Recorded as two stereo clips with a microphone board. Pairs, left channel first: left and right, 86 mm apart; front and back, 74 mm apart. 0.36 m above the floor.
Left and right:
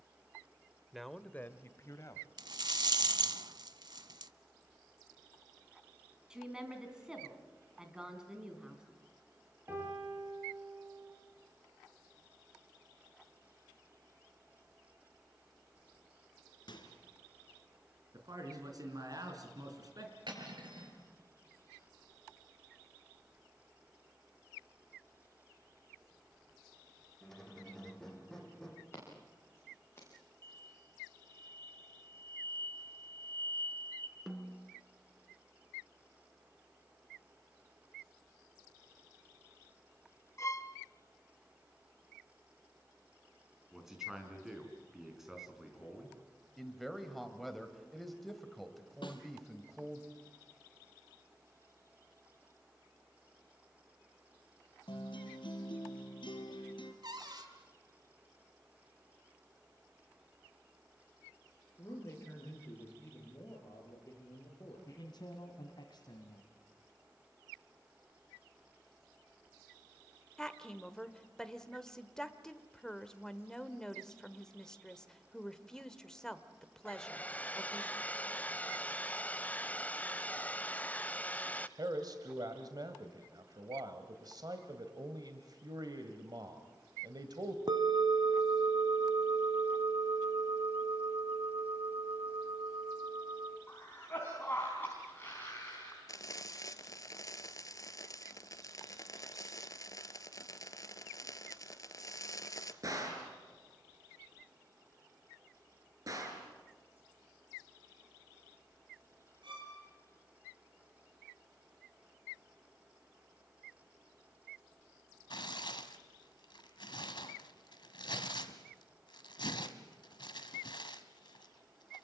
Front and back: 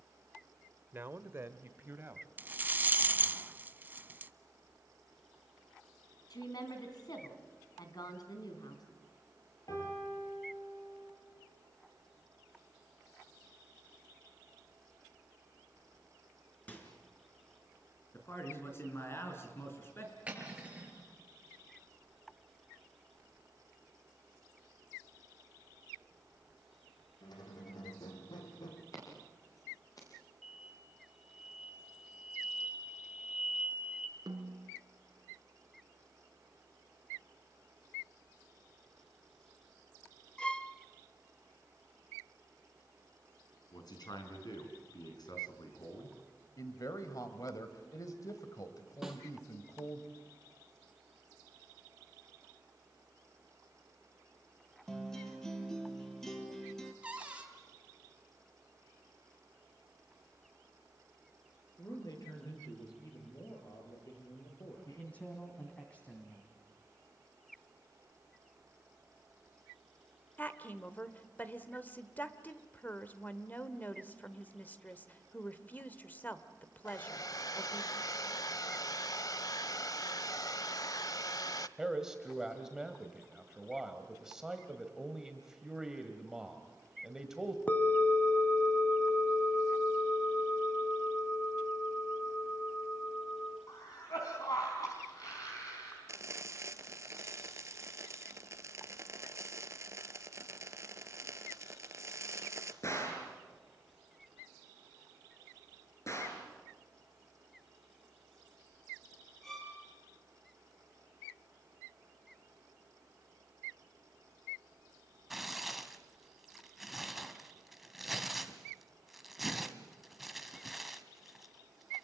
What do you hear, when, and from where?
0.9 s a man speaking: 170° right, 1.0 m; by 2.3 s 125° left, 2.0 m
2.4 s a rattle: 115° right, 0.5 m
6.3 s a woman speaking: 10° right, 4 m
9.7 s a piano: 30° right, 9.5 m
16.7 s a microwave: 65° left, 4 m
18.1 s a man speaking: 55° right, 4.5 m
20.3 s cutlery clinking: 110° right, 5 m
27.2 s a squeak: 5° left, 3.5 m
28.9 s scissors: 30° left, 9 m
30.4 s an explosion: 100° right, 3 m
34.3 s a snare drum: straight behind, 2.5 m
40.4 s a violin: 70° left, 1.0 m
43.7 s a man speaking: 5° right, 4.5 m
46.6 s a man speaking: straight ahead, 1.9 m
49.0 s a snare drum: 95° left, 2.5 m
54.9 s a guitar: 85° left, 2.5 m
57.0 s a cupboard door: 110° right, 3 m
61.8 s a man speaking: 35° left, 7 m
64.9 s a man speaking: 70° left, 2.5 m
70.4 s a woman speaking: 20° left, 1.3 m
76.8 s a hair dryer: 20° left, 0.7 m
81.8 s a man speaking: 100° right, 1.9 m
87.7 s a bell: 65° right, 1.1 m
93.7 s a cough: 30° left, 4 m
96.1 s frying: 135° left, 1.2 m
102.8 s a gunshot: 45° right, 5 m
109.4 s a violin: 85° right, 5 m
115.3 s tearing paper: 95° left, 1.4 m